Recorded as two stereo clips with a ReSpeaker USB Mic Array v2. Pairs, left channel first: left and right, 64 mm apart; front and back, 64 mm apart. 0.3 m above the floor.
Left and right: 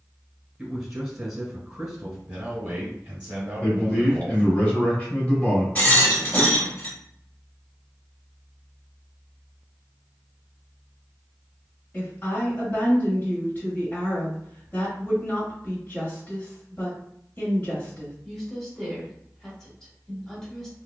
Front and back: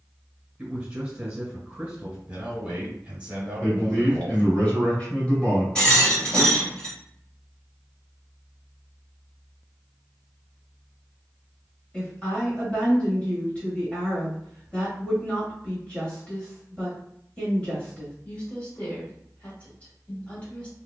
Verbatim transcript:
It was just as if a crystal. Then I'll wait and send out They another believed call in the for... resurrection of the body. If I abandoned you to the Arab, that would not be justice, but injustice. Eustace stared at it in utter astonishment.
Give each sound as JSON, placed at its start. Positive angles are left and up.
{"t": 0.6, "sound": "a man speaking", "azimuth_deg": -160, "distance_m": 1.2}
{"t": 2.3, "sound": "a man speaking", "azimuth_deg": -145, "distance_m": 1.1}
{"t": 3.6, "sound": "a man speaking", "azimuth_deg": 45, "distance_m": 1.6}
{"t": 5.8, "sound": "a rattle", "azimuth_deg": 60, "distance_m": 1.3}
{"t": 11.9, "sound": "a woman speaking", "azimuth_deg": 55, "distance_m": 1.2}
{"t": 18.2, "sound": "a woman speaking", "azimuth_deg": 20, "distance_m": 1.2}